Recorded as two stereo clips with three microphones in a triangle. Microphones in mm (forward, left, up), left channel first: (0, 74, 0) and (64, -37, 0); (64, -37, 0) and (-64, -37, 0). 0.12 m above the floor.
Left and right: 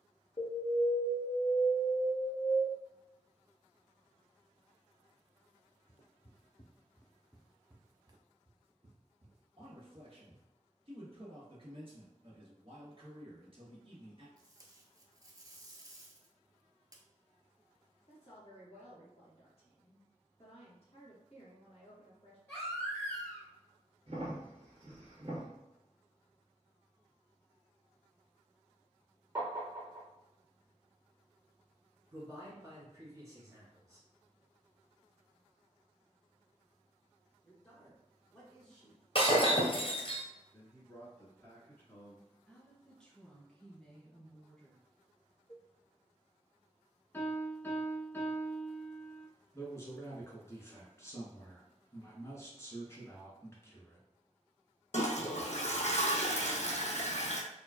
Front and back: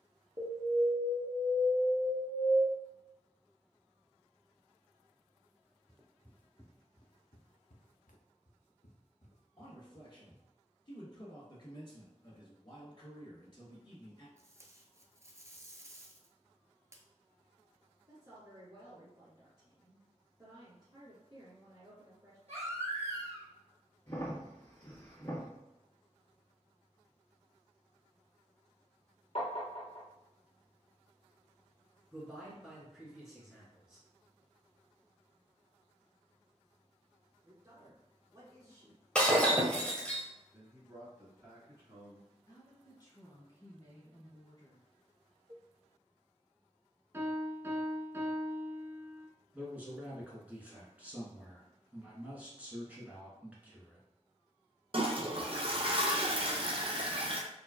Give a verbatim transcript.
On reflection, he would put off the commencement of his wild career until the evening after. That's all very well, replied D'Artagnan, but I am tired of fearing when I open a fresh... Who abide by the previous examples. Your daughter, what is she? Then he brought the package home. Out of the trunk, he made an order. There was a radical defect somewhere, and I must search it out and cure it.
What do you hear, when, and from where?
0.4 s an alarm: 165° left, 1.2 m
5.9 s footsteps: 90° left, 0.9 m; by 10.5 s 35° right, 1.9 m
9.6 s a man speaking: 40° right, 1.7 m
14.4 s tape being pulled: 115° right, 0.6 m
18.1 s a woman speaking: 130° left, 1.9 m
22.5 s a baby crying: 170° right, 1.7 m
24.1 s a crack: 55° right, 1.8 m
29.4 s tapping: 5° left, 1.4 m
32.1 s a man speaking: 95° right, 1.7 m
37.4 s a man speaking: 165° right, 1.5 m
39.1 s breaking glass: 80° left, 1.0 m
40.5 s a man speaking: 160° left, 1.7 m
42.5 s a woman speaking: 40° left, 1.6 m
45.5 s a cowbell: 150° left, 1.4 m
47.1 s a piano: 160° left, 0.8 m
49.5 s a man speaking: 125° left, 1.1 m
54.9 s a toilet flushing: 140° left, 0.7 m